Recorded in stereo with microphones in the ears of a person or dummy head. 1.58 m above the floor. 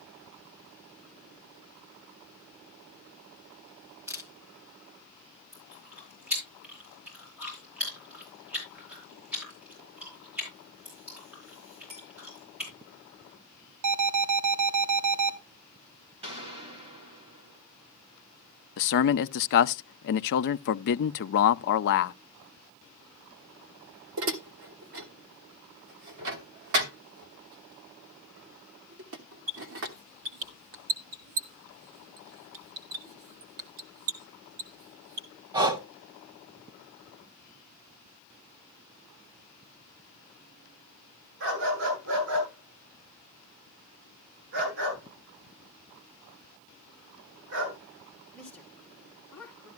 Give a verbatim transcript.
The sermon is discussed and the children forbidden to romp or laugh.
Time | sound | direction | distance
4.1 | a camera shutter | 10° right (ahead or behind) | 1.3 m
5.5 | chewing | 5° right (ahead or behind) | 8 m
11.9 | a bell | 70° right (ahead or behind) | 7.5 m
13.8 | an alarm | 75° right (ahead or behind) | 2 m
16.2 | a gunshot | 25° right (ahead or behind) | 3 m
18.8 | a man speaking | 50° left (ahead or behind) | 0.6 m
24.2 | dishes clattering | 50° right (ahead or behind) | 1.2 m
29.5 | a squeak | 50° right (ahead or behind) | 1.2 m
35.5 | breathing | 20° right (ahead or behind) | 1.1 m
41.4 | a dog barking | 55° right (ahead or behind) | 8 m
48.3 | a woman speaking | 10° left (ahead or behind) | 4 m